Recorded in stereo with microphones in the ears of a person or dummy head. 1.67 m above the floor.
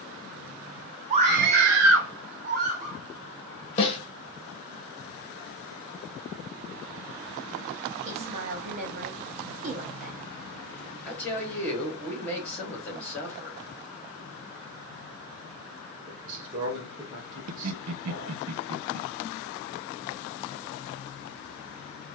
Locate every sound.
1.1 s a scream: 40° right (ahead or behind), 0.9 m; by 3.0 s 35° right (ahead or behind), 1.3 m
3.8 s a snare drum: 35° left (ahead or behind), 1.2 m
8.1 s a woman speaking: 45° right (ahead or behind), 0.8 m
11.1 s a woman speaking: 10° left (ahead or behind), 1.7 m
16.1 s a man speaking: 25° right (ahead or behind), 1.2 m
17.5 s laughter: 80° right, 0.5 m